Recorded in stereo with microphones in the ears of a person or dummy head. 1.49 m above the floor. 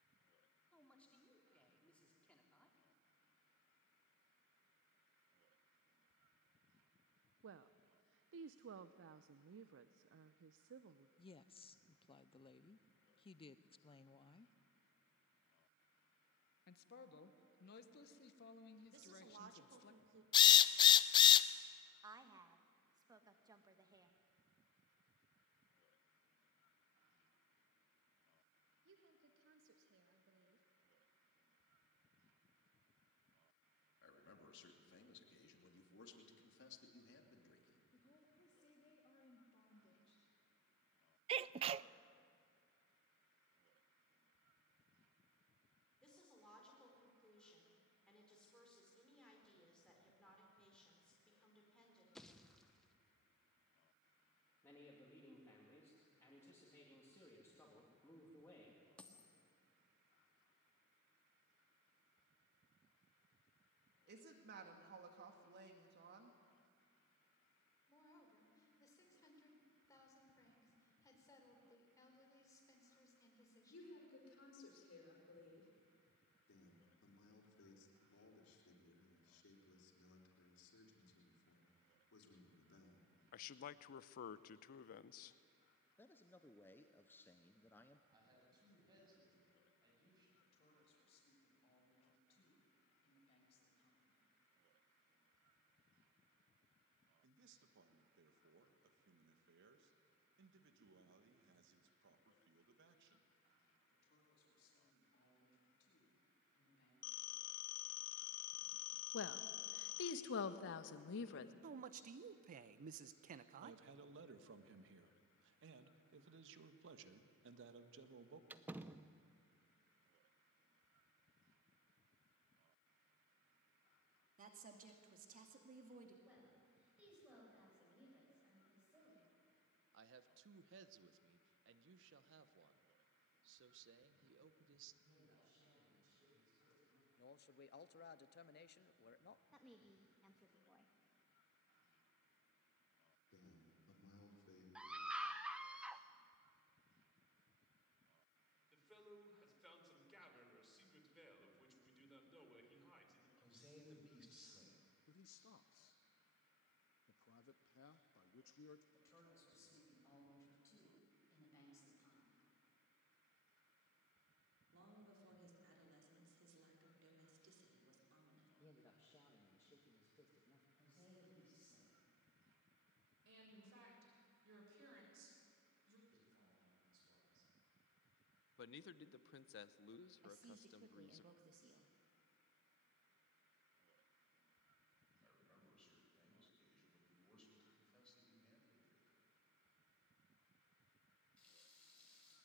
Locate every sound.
0.7 s a man speaking: 10° left (ahead or behind), 3 m
7.4 s a woman speaking: 70° right (ahead or behind), 0.7 m
11.2 s a woman speaking: 30° left (ahead or behind), 0.7 m
16.7 s a man speaking: 60° left (ahead or behind), 1.6 m
18.9 s a woman speaking: 65° right (ahead or behind), 2 m
20.3 s a drill: 25° left (ahead or behind), 0.6 m
22.0 s a woman speaking: 20° right (ahead or behind), 1.6 m
28.9 s a woman speaking: 70° right (ahead or behind), 1.5 m
34.0 s a man speaking: 70° left (ahead or behind), 3 m
37.9 s a woman speaking: 35° left (ahead or behind), 3 m
41.3 s a sneeze: 35° right (ahead or behind), 0.5 m
46.0 s a woman speaking: 5° left (ahead or behind), 4.5 m
52.1 s a pop: 5° left (ahead or behind), 1.0 m
54.6 s a man speaking: 15° left (ahead or behind), 2.5 m
59.0 s a dropped coin: 10° left (ahead or behind), 1.4 m
64.1 s a woman speaking: 55° right (ahead or behind), 2.5 m
67.9 s a woman speaking: 20° left (ahead or behind), 4.5 m
73.7 s a woman speaking: 90° left, 4.5 m
76.5 s a man speaking: 80° left, 4 m
83.3 s a man speaking: 55° left (ahead or behind), 0.7 m
86.0 s a man speaking: 10° left (ahead or behind), 0.9 m
88.1 s a man speaking: 25° right (ahead or behind), 9 m
90.4 s a woman speaking: 35° left (ahead or behind), 7 m
97.2 s a man speaking: 65° right (ahead or behind), 1.8 m
103.9 s a woman speaking: 55° left (ahead or behind), 10 m
107.0 s a phone ringing: 75° left (ahead or behind), 1.4 m
109.1 s a woman speaking: 75° left (ahead or behind), 1.3 m
111.6 s a man speaking: 45° right (ahead or behind), 0.7 m
113.6 s a man speaking: 70° right (ahead or behind), 1.6 m
118.5 s a door slam: 10° right (ahead or behind), 0.7 m
124.4 s a woman speaking: 45° right (ahead or behind), 2.5 m
126.2 s a woman speaking: 5° right (ahead or behind), 9 m
129.9 s a man speaking: 70° right (ahead or behind), 1.1 m
135.0 s a man speaking: 90° right, 8.5 m
137.2 s a man speaking: 50° left (ahead or behind), 0.8 m
139.5 s a woman speaking: centre (ahead or behind), 1.5 m
143.3 s a man speaking: 75° left (ahead or behind), 3.5 m
144.8 s a scream: 5° right (ahead or behind), 0.5 m
148.7 s a man speaking: centre (ahead or behind), 4.5 m
153.4 s a man speaking: 5° right (ahead or behind), 5.5 m
155.1 s a man speaking: 75° left (ahead or behind), 0.8 m
158.9 s a woman speaking: 15° left (ahead or behind), 9 m
164.7 s a woman speaking: 80° right, 5 m
168.6 s a man speaking: 15° left (ahead or behind), 2 m
170.8 s a man speaking: 10° left (ahead or behind), 7.5 m
173.2 s a woman speaking: 70° right (ahead or behind), 7.5 m
176.1 s a man speaking: 80° right, 9.5 m
178.6 s a man speaking: 65° left (ahead or behind), 0.8 m
180.2 s a woman speaking: 45° right (ahead or behind), 1.3 m
185.2 s a man speaking: 5° left (ahead or behind), 8 m
191.4 s a running tap: 5° left (ahead or behind), 6.5 m